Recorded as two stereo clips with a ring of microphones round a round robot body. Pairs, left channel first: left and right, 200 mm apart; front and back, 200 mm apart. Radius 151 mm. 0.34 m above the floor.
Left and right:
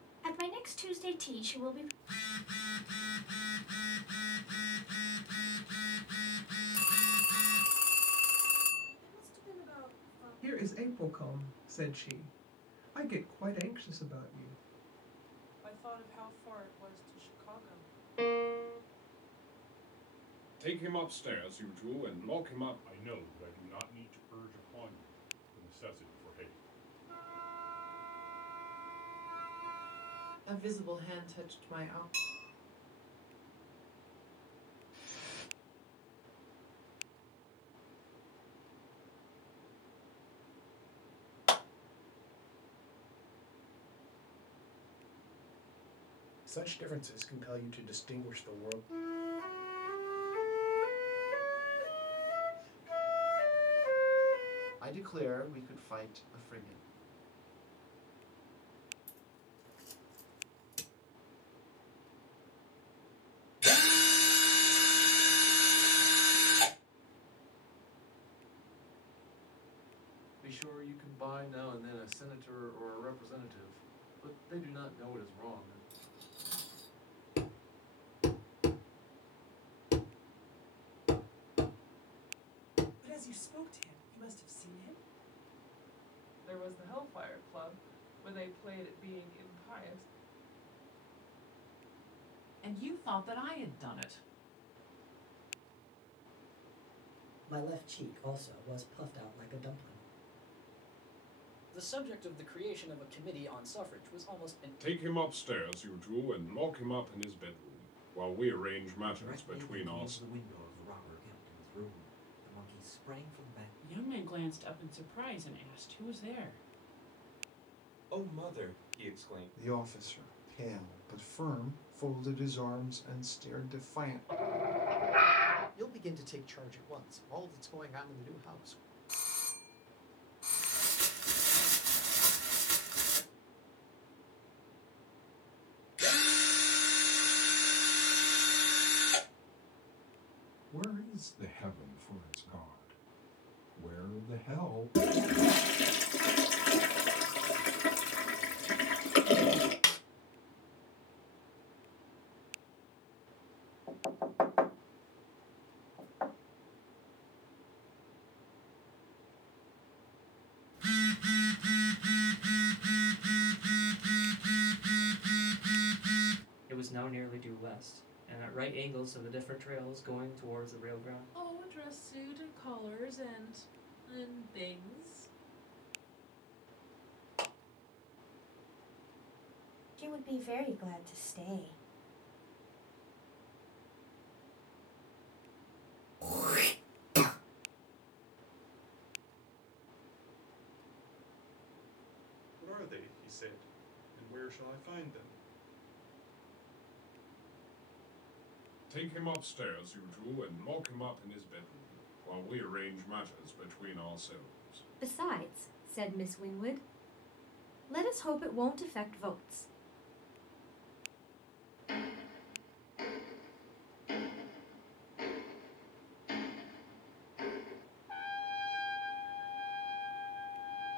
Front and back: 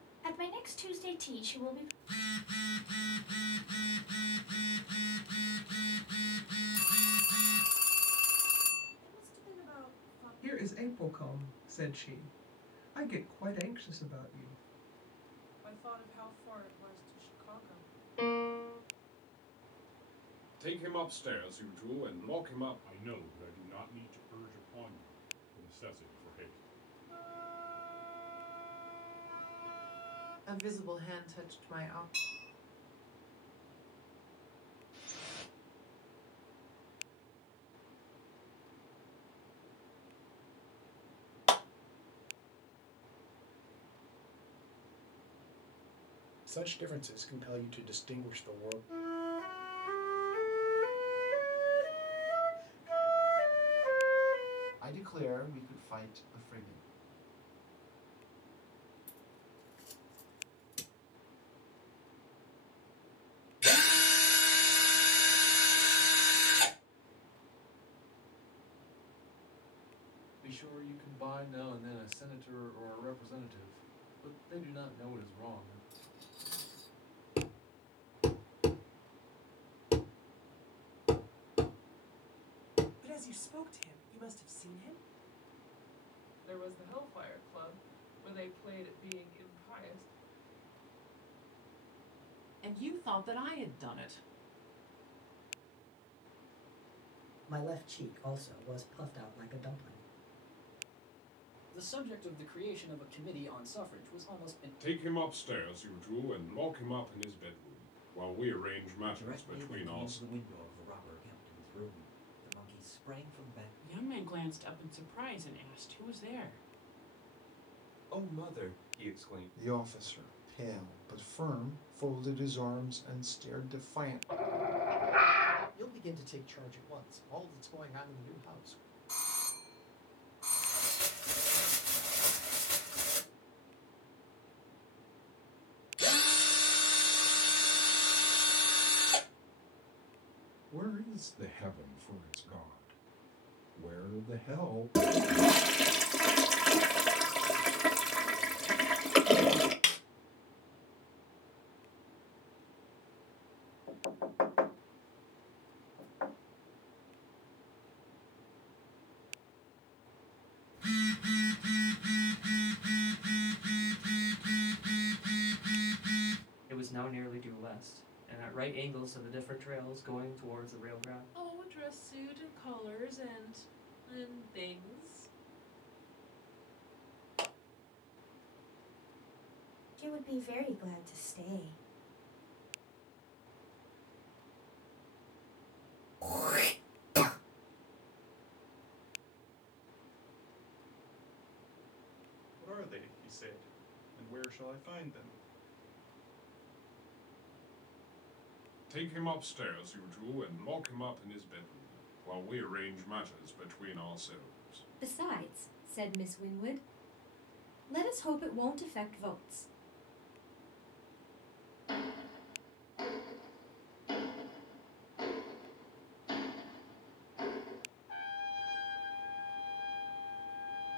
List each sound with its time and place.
0.2 s a woman speaking: 5° right, 2 m
2.0 s a phone buzzing: 65° left, 0.8 m
6.7 s a phone ringing: 30° left, 0.9 m
9.0 s a woman speaking: 75° right, 1.8 m
10.4 s a woman speaking: 10° right, 1.8 m
15.6 s a woman speaking: 5° right, 1.8 m
18.2 s a piano: 10° right, 1.8 m
20.6 s a man speaking: 120° right, 1.1 m
22.9 s a man speaking: 165° right, 1.2 m
27.1 s a flute: 65° right, 0.7 m
30.5 s a woman speaking: 65° right, 1.7 m
32.1 s a bell: 90° right, 1.1 m
34.9 s dripping: 60° left, 1.5 m
41.5 s a clap: 55° left, 1.5 m
46.5 s a man speaking: 155° left, 0.9 m
48.9 s a flute: 70° left, 1.9 m
54.8 s a man speaking: straight ahead, 2 m
59.1 s scissors: 15° left, 1.6 m
63.6 s a drill: 40° left, 1.8 m
70.4 s a man speaking: 5° right, 1.9 m
75.9 s cutlery clinking: 75° right, 1.4 m
77.4 s a thud: 60° left, 0.9 m
83.0 s a woman speaking: 60° left, 1.8 m
86.5 s a woman speaking: 5° left, 1.9 m
92.6 s a woman speaking: 150° left, 1.3 m
97.5 s a man speaking: 90° right, 1.7 m
101.7 s a man speaking: straight ahead, 1.7 m
104.8 s a man speaking: 5° left, 1.1 m
109.2 s a man speaking: 140° right, 1.4 m
113.8 s a woman speaking: 40° left, 1.4 m
118.1 s a man speaking: 55° right, 1.4 m
119.6 s a man speaking: 140° left, 0.9 m
124.3 s a bird: 105° right, 1.6 m
125.8 s a man speaking: straight ahead, 0.9 m
129.1 s a doorbell: 55° left, 2 m
130.5 s tearing paper: 70° right, 1.1 m
136.0 s a drill: 65° left, 0.8 m
140.7 s a man speaking: 155° left, 1.4 m
144.9 s a toilet flushing: 90° left, 0.7 m
149.8 s a snare drum: 25° left, 0.5 m
153.9 s knocking: 5° left, 1.9 m
160.7 s a phone buzzing: 95° right, 0.7 m
166.7 s a man speaking: 80° right, 1.8 m
171.3 s a woman speaking: 30° left, 1.9 m
177.4 s a clap: 145° right, 0.8 m
180.0 s a woman speaking: 5° left, 2.0 m
186.2 s throat clearing: 70° right, 1.7 m
192.6 s a man speaking: 85° right, 1.3 m
198.9 s a man speaking: 95° left, 1.4 m
205.0 s a woman speaking: 10° left, 1.2 m
211.9 s ticking: 65° left, 0.7 m
218.1 s a trumpet: 5° left, 1.1 m